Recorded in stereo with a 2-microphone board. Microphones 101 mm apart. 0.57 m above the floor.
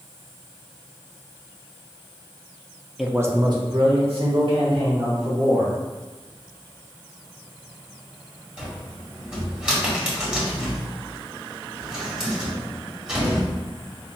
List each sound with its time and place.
3.0 s a man speaking: centre (ahead or behind), 0.6 m; by 5.7 s 80° right, 3.5 m
8.6 s a cupboard door: 10° right (ahead or behind), 1.7 m